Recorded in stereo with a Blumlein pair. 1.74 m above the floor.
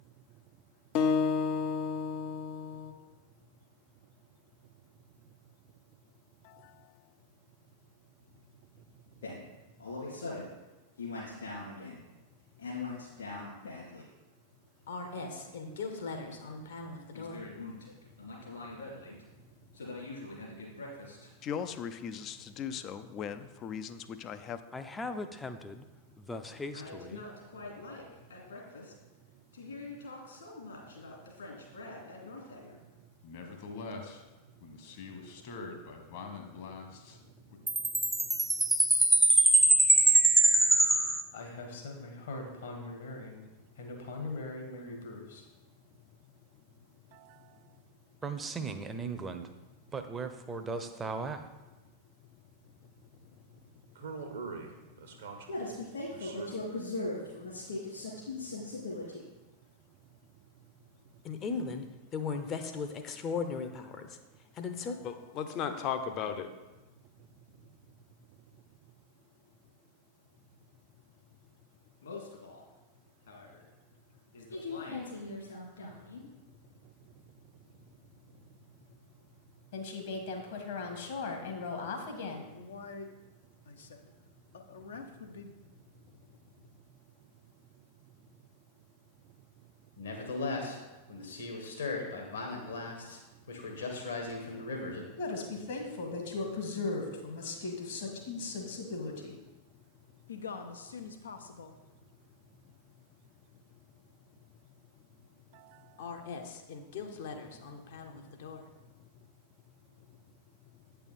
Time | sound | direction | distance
0.9 | a guitar | 45° left | 0.7 m
9.2 | a man speaking | 70° left | 3 m
14.9 | a woman speaking | 65° left | 1.4 m
17.1 | a man speaking | 70° left | 3 m
21.4 | a man speaking | 30° left | 0.5 m
24.7 | a man speaking | 10° left | 0.6 m
26.7 | a woman speaking | 70° left | 3 m
33.2 | a man speaking | 50° left | 1.4 m
37.7 | a chime | 5° right | 0.6 m
41.3 | a man speaking | 60° left | 1.7 m
48.2 | a man speaking | 15° right | 0.8 m
54.0 | a man speaking | 70° right | 1.3 m
55.5 | a woman speaking | 65° left | 2.5 m
61.2 | a woman speaking | 30° left | 0.9 m
65.0 | a man speaking | 40° left | 0.8 m
72.0 | a man speaking | 65° left | 2.5 m
74.5 | a woman speaking | 70° left | 3 m
79.7 | a woman speaking | 60° left | 1.7 m
82.5 | a man speaking | 65° left | 0.9 m
90.0 | a man speaking | 65° left | 1.7 m
95.2 | a woman speaking | 60° left | 1.7 m
100.3 | a woman speaking | 70° left | 0.7 m
106.0 | a woman speaking | 60° left | 1.1 m